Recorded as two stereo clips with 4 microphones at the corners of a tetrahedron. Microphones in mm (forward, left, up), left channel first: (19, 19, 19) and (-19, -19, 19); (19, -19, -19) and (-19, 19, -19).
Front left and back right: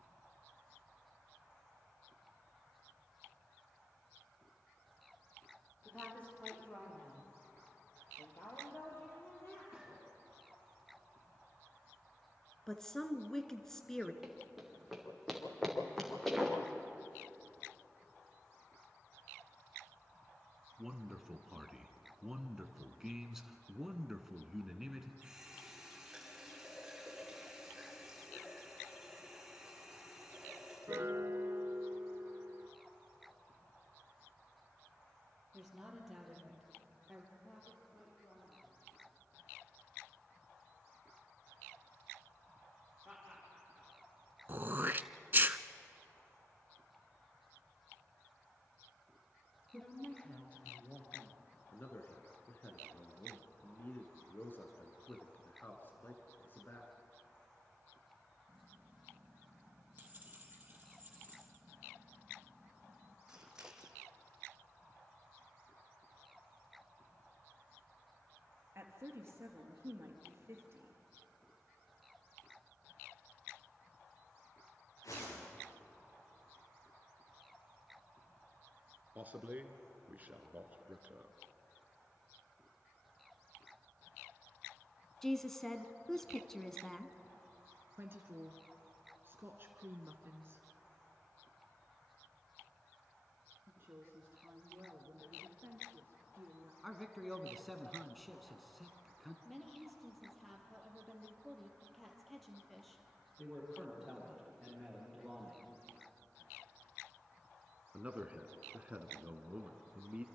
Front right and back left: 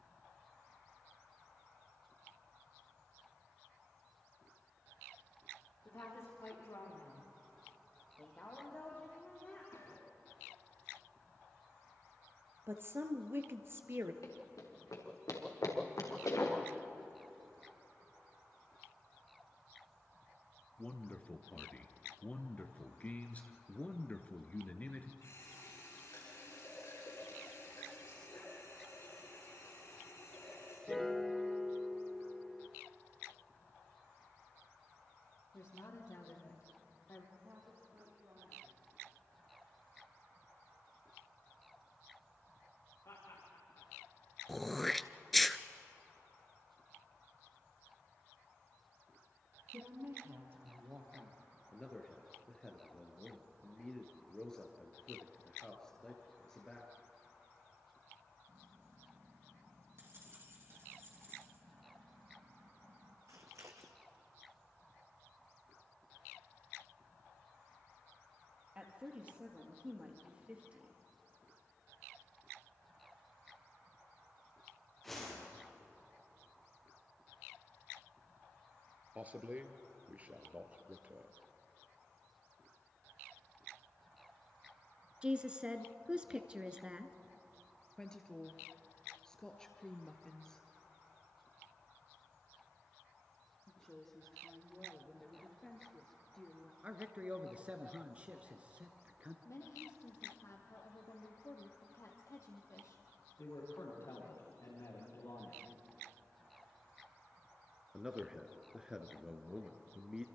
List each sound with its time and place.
5.8 s a woman speaking: 20° right, 7 m
8.2 s a woman speaking: 5° left, 3.5 m
9.7 s a gunshot: 55° right, 8.5 m
12.7 s a woman speaking: 125° left, 1.6 m
14.2 s running footsteps: 50° right, 3.5 m; by 16.6 s 40° right, 5.5 m
20.8 s a man speaking: 60° right, 1.2 m
25.2 s a running tap: 55° right, 9 m
30.9 s a piano: 130° right, 1.3 m
35.5 s a woman speaking: 50° right, 4.5 m
37.4 s a woman speaking: 100° left, 6 m
43.0 s laughter: 50° right, 8.5 m
44.5 s throat clearing: 135° right, 0.6 m
49.7 s a woman speaking: 105° left, 2.5 m
51.7 s a man speaking: 25° left, 1.9 m
58.5 s keys jangling: 170° left, 3.5 m
63.3 s scissors: 150° left, 1.8 m
68.8 s a woman speaking: 165° right, 3 m
75.0 s a whoosh: 40° left, 10 m
79.2 s a man speaking: straight behind, 1.8 m
85.2 s a woman speaking: 115° left, 1.1 m
88.0 s a woman speaking: 120° right, 1.4 m
93.7 s a woman speaking: 120° right, 2.0 m
96.8 s a man speaking: 135° left, 1.3 m
99.5 s a woman speaking: 45° right, 3.5 m
103.4 s a man speaking: 35° right, 9.5 m
107.9 s a man speaking: 160° right, 1.3 m